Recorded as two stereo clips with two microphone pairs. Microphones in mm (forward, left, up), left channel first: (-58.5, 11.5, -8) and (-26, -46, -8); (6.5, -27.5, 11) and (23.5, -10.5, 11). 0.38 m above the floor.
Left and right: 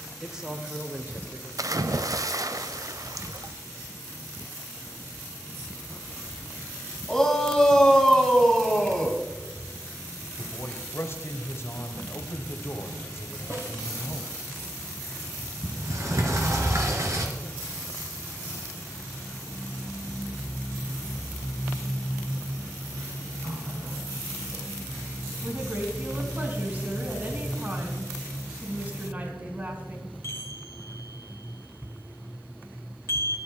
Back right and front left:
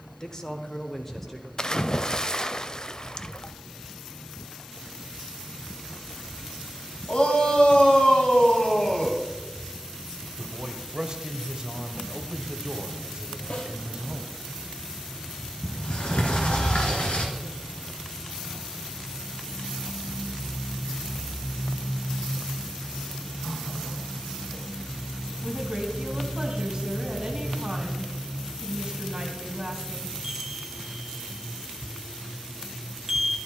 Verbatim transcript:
Dick saw Colonel Winchester go. Oh! The boy thrust in his arm and opened the door as if it had been home. With a great deal of pleasure, sir, at any time, said Mister Knightley, laughing.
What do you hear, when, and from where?
0.2 s a man speaking: 145° right, 1.1 m; by 1.5 s 60° right, 1.3 m
1.6 s a splash: 75° right, 0.5 m
7.1 s a shout: 160° right, 2.5 m
10.4 s a man speaking: 85° left, 1.3 m
13.5 s a snare drum: 105° right, 3 m
15.6 s a sliding door: 100° right, 2 m
23.4 s a running tap: 120° right, 3 m
25.4 s a woman speaking: 5° right, 3 m
30.2 s a chime: 120° left, 1.9 m